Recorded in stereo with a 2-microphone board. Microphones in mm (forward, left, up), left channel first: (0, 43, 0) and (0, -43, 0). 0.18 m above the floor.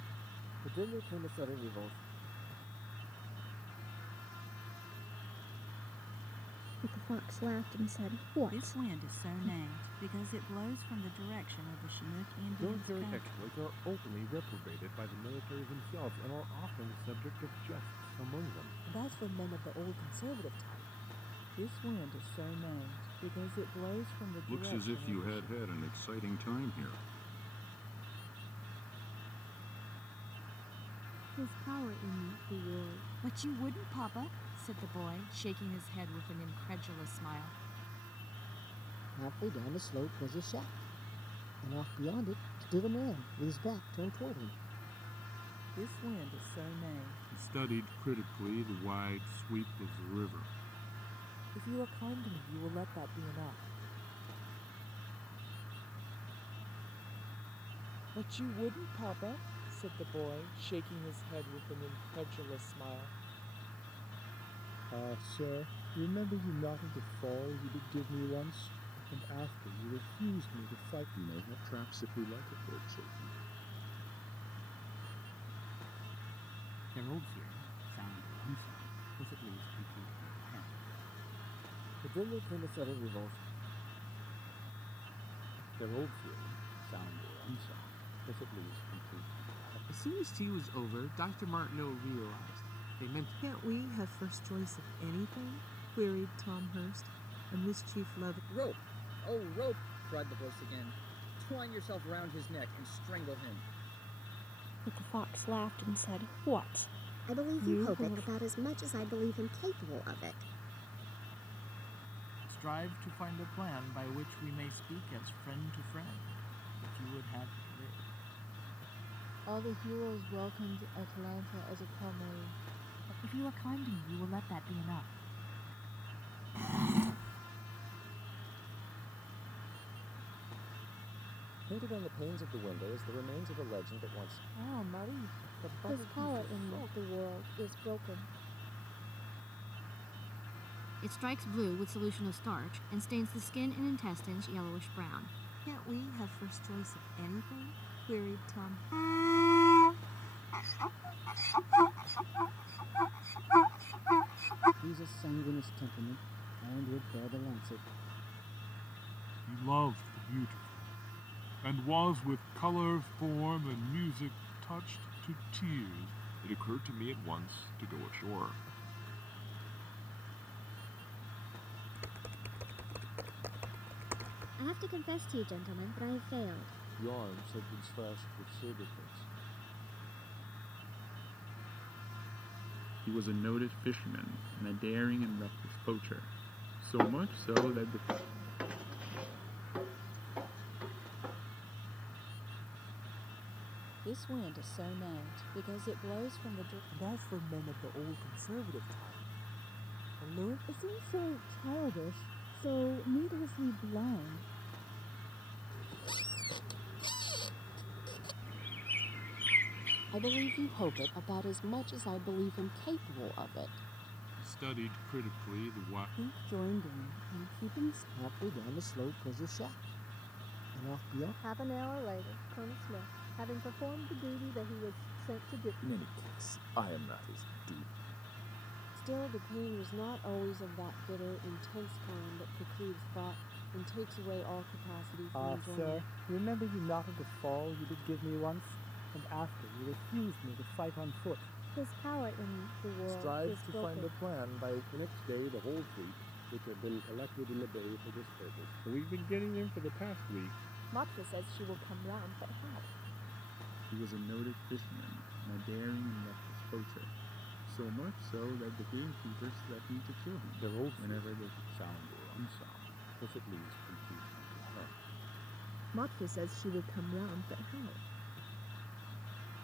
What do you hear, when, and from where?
0.6 s a man speaking: 60° right (ahead or behind)
6.8 s a woman speaking: 40° right (ahead or behind)
8.5 s a woman speaking: 25° right (ahead or behind)
12.6 s a man speaking: 15° right (ahead or behind)
18.9 s a woman speaking: 80° left
21.6 s a woman speaking: 80° left
24.5 s a man speaking: 25° left (ahead or behind)
31.4 s a woman speaking: 25° right (ahead or behind)
33.2 s a woman speaking: centre (ahead or behind)
39.2 s a man speaking: 60° left (ahead or behind)
45.8 s a woman speaking: 25° right (ahead or behind)
47.3 s a man speaking: 30° right (ahead or behind)
51.5 s a woman speaking: 70° right (ahead or behind)
58.1 s a woman speaking: centre (ahead or behind)
64.9 s a man speaking: 65° left (ahead or behind)
71.2 s a man speaking: 55° left (ahead or behind)
77.0 s a man speaking: 25° left (ahead or behind)
82.0 s a man speaking: 25° right (ahead or behind)
85.8 s a man speaking: 70° left (ahead or behind)
89.9 s a man speaking: 40° left (ahead or behind)
93.4 s a woman speaking: 35° right (ahead or behind)
98.5 s a man speaking: 50° left (ahead or behind)
104.9 s a woman speaking: 20° left (ahead or behind)
107.3 s a woman speaking: 40° right (ahead or behind)
112.5 s a man speaking: 20° left (ahead or behind)
119.5 s a woman speaking: 75° right (ahead or behind)
123.2 s a woman speaking: 20° left (ahead or behind)
126.5 s a drawer: 30° right (ahead or behind)
131.7 s a man speaking: 45° right (ahead or behind)
134.6 s a woman speaking: 65° right (ahead or behind)
135.9 s a woman speaking: 80° right
141.0 s a woman speaking: centre (ahead or behind)
145.7 s a woman speaking: 35° left (ahead or behind)
148.9 s a shout: 35° left (ahead or behind)
154.8 s a man speaking: 65° left (ahead or behind)
159.5 s a man speaking: 15° left (ahead or behind)
166.4 s a man speaking: 20° right (ahead or behind)
171.9 s typing on a keyboard: 25° right (ahead or behind)
174.6 s a woman speaking: 60° right (ahead or behind)
177.0 s a man speaking: 60° left (ahead or behind)
183.1 s a man speaking: 15° right (ahead or behind)
187.0 s footsteps: 5° right (ahead or behind); by 191.4 s 20° right (ahead or behind)
194.1 s a woman speaking: centre (ahead or behind)
196.9 s a woman speaking: 25° right (ahead or behind)
200.7 s a woman speaking: 75° left (ahead or behind)
205.7 s a squeak: 70° left (ahead or behind)
208.4 s a bird: 25° left (ahead or behind)
210.1 s a woman speaking: 65° left (ahead or behind)
214.4 s a man speaking: 10° right (ahead or behind)
216.2 s a woman speaking: 60° left (ahead or behind)
218.2 s a man speaking: 50° left (ahead or behind)
221.4 s a woman speaking: centre (ahead or behind)
225.8 s a man speaking: 55° left (ahead or behind)
229.0 s a woman speaking: 45° left (ahead or behind)
235.3 s a man speaking: 20° left (ahead or behind)
241.8 s a woman speaking: 45° left (ahead or behind)
243.1 s a man speaking: 35° right (ahead or behind)
244.9 s a man speaking: 65° right (ahead or behind)
248.8 s a man speaking: 20° left (ahead or behind)
250.9 s a woman speaking: 80° right
253.9 s a man speaking: 55° right (ahead or behind)
260.6 s a man speaking: 75° left (ahead or behind)
265.9 s a woman speaking: 50° right (ahead or behind)